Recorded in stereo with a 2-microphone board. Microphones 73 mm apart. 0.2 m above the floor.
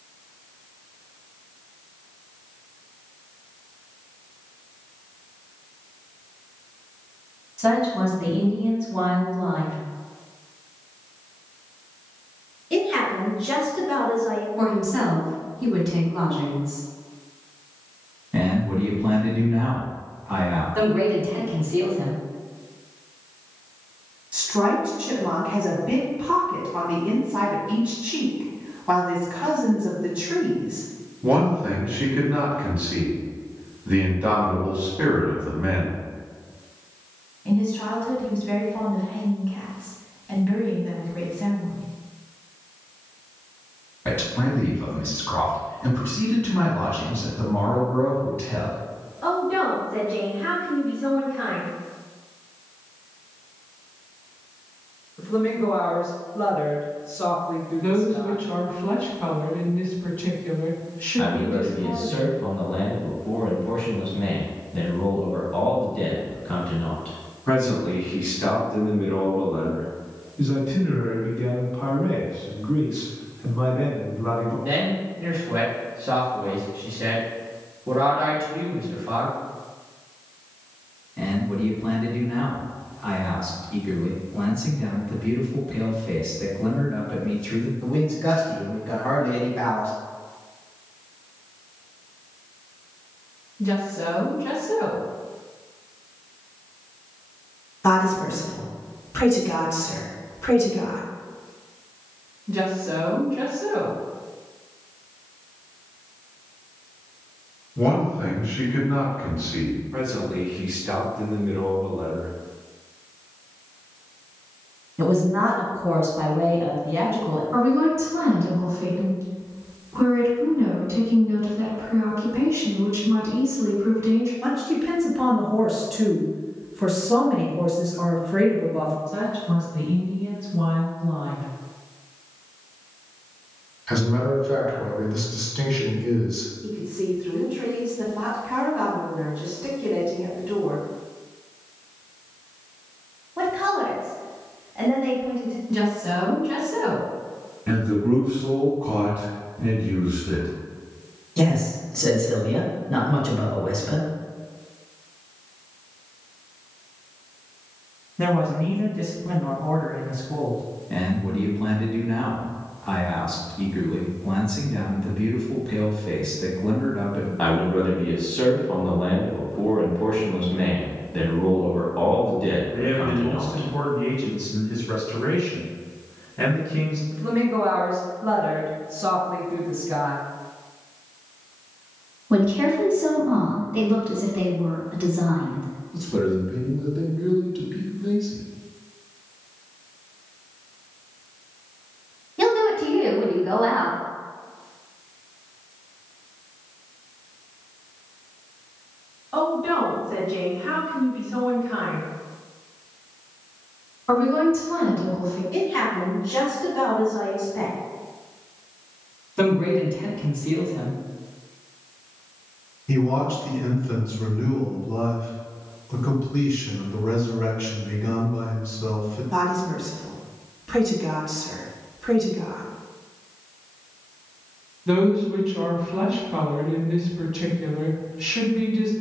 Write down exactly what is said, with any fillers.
Such was the Indians' wildlife. It happened just about as I. For himself, he would take lodgings. And what do you plan to do now? I asked. Some great intent conceals him. Striped chipmunk has a big pocket on the inside of each cheek, while his cousins of the trees. One thing she could not concede, the indomitable spirit of the men. In his childhood, he was very fond of hanging cats and burying them with great ceremony. I took my leave of Missus Croft and proceeded to my lodgings at the Marlborough Hotel. "Oh, don't," said Jane. "How can you be so unkind?" Flamingo hours fluttered softly through the sky. Those which are flesh-colored in this particular should be discarded. I would rather be a serf on the land of a poor and portionless man than rule over all the dead who come to naught. Presently he stopped in the middle of a letter. His itinerary began in Piraeus, in Greece, and might end in Vladivostok. Then, in her sweet, soft voice, she said, "What ought I to do, Mister Fogg?" And what do you plan to do now? I asked eagerly, glancing down at the beautiful pale face that glimmered up at me through the... The wind's gusty and we've got hardly any ballast. Just so, just so. God is merciful. Pray to God, sir. Pray to God. Just so, just so. One thing she could not concede. Presently he stopped in the middle of a letter. It was not, of course, by way of theatrical. Are we going to land, Uncle Phaeton? Were it Bruno taking note of that preoccupation which might easily prove dangerous? Much depends upon the horse, too, for so many horses are afraid of a buffalo. Such was the Indians' wildlife. As a matter of fact, however, this distinction is... He could see through the trees the fat caravanserer gesticulating at the door. What colors? And then they pointed to... Just so, just so. And the group soul caught and used it. Yes, said Sylvia, not much above a whisper. There was neither discipline nor order in the schools. And what do you plan to do now? I asked eagerly, glancing down at the beautiful pale face that glimmered up at me. I would rather be a serf on the land of a poor and portionless man than rule over all the dead who have come to naught. They have been most important agents in his restoration, and the king's... Flamingo hours fluttered softly through the sky. When carefully sewn on, they looked as if they were a design. It's better than painting the thing merely to be amazing. He'll do it to you when you go out. "Oh, don't," said Jane. "How can you be so unkind?" Are we going to land, Uncle Phaeton? It happened just about as I expected. Some great intent conceals him. He watched the infant's renewal of life, the completion of the resurrection begun by himself. God is merciful. Pray to God, sir. Pray to God. Those which are flesh-colored in this particular should be dis-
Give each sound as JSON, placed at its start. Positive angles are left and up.
{"t": 7.6, "sound": "a woman speaking", "side_deg": -10, "distance_m": 1.8}
{"t": 12.7, "sound": "a woman speaking", "side_deg": 0, "distance_m": 1.9}
{"t": 14.6, "sound": "a woman speaking", "side_deg": 5, "distance_m": 1.4}
{"t": 18.3, "sound": "a man speaking", "side_deg": -25, "distance_m": 1.5}
{"t": 20.8, "sound": "a man speaking", "side_deg": -30, "distance_m": 1.2}
{"t": 24.3, "sound": "a woman speaking", "side_deg": -15, "distance_m": 1.2}
{"t": 31.2, "sound": "a man speaking", "side_deg": -20, "distance_m": 1.1}
{"t": 37.5, "sound": "a woman speaking", "side_deg": 20, "distance_m": 1.1}
{"t": 44.0, "sound": "a man speaking", "side_deg": 30, "distance_m": 1.8}
{"t": 49.2, "sound": "a woman speaking", "side_deg": 10, "distance_m": 2.0}
{"t": 55.2, "sound": "a woman speaking", "side_deg": 35, "distance_m": 1.8}
{"t": 57.8, "sound": "a woman speaking", "side_deg": 25, "distance_m": 1.3}
{"t": 61.2, "sound": "a man speaking", "side_deg": 15, "distance_m": 1.6}
{"t": 67.5, "sound": "a man speaking", "side_deg": 25, "distance_m": 1.4}
{"t": 70.4, "sound": "a man speaking", "side_deg": 0, "distance_m": 1.6}
{"t": 74.7, "sound": "a man speaking", "side_deg": -20, "distance_m": 1.0}
{"t": 81.2, "sound": "a man speaking", "side_deg": 15, "distance_m": 1.7}
{"t": 87.8, "sound": "a man speaking", "side_deg": 30, "distance_m": 1.4}
{"t": 93.6, "sound": "a woman speaking", "side_deg": 40, "distance_m": 1.8}
{"t": 97.8, "sound": "a woman speaking", "side_deg": 40, "distance_m": 1.4}
{"t": 102.5, "sound": "a woman speaking", "side_deg": -20, "distance_m": 1.0}
{"t": 107.8, "sound": "a man speaking", "side_deg": 30, "distance_m": 1.9}
{"t": 109.9, "sound": "a man speaking", "side_deg": -15, "distance_m": 1.0}
{"t": 115.0, "sound": "a woman speaking", "side_deg": -35, "distance_m": 1.8}
{"t": 117.5, "sound": "a woman speaking", "side_deg": -35, "distance_m": 1.6}
{"t": 124.4, "sound": "a woman speaking", "side_deg": 0, "distance_m": 1.1}
{"t": 129.1, "sound": "a woman speaking", "side_deg": -10, "distance_m": 1.7}
{"t": 133.9, "sound": "a man speaking", "side_deg": 5, "distance_m": 1.3}
{"t": 136.6, "sound": "a woman speaking", "side_deg": -20, "distance_m": 1.3}
{"t": 143.4, "sound": "a woman speaking", "side_deg": -20, "distance_m": 1.1}
{"t": 145.7, "sound": "a woman speaking", "side_deg": -10, "distance_m": 1.5}
{"t": 147.7, "sound": "a man speaking", "side_deg": -20, "distance_m": 1.7}
{"t": 151.4, "sound": "a man speaking", "side_deg": 10, "distance_m": 1.2}
{"t": 158.2, "sound": "a man speaking", "side_deg": 40, "distance_m": 1.7}
{"t": 160.9, "sound": "a man speaking", "side_deg": 10, "distance_m": 1.0}
{"t": 167.4, "sound": "a man speaking", "side_deg": 15, "distance_m": 1.0}
{"t": 172.7, "sound": "a man speaking", "side_deg": 30, "distance_m": 1.2}
{"t": 177.1, "sound": "a woman speaking", "side_deg": -25, "distance_m": 1.2}
{"t": 182.3, "sound": "a woman speaking", "side_deg": -20, "distance_m": 1.3}
{"t": 185.9, "sound": "a man speaking", "side_deg": 0, "distance_m": 1.2}
{"t": 192.4, "sound": "a woman speaking", "side_deg": 15, "distance_m": 1.0}
{"t": 199.3, "sound": "a woman speaking", "side_deg": -10, "distance_m": 1.4}
{"t": 204.1, "sound": "a woman speaking", "side_deg": 30, "distance_m": 1.7}
{"t": 205.5, "sound": "a woman speaking", "side_deg": 35, "distance_m": 1.3}
{"t": 209.4, "sound": "a man speaking", "side_deg": 20, "distance_m": 1.7}
{"t": 212.9, "sound": "a man speaking", "side_deg": 35, "distance_m": 1.3}
{"t": 219.3, "sound": "a woman speaking", "side_deg": 0, "distance_m": 1.0}
{"t": 224.9, "sound": "a woman speaking", "side_deg": -10, "distance_m": 1.1}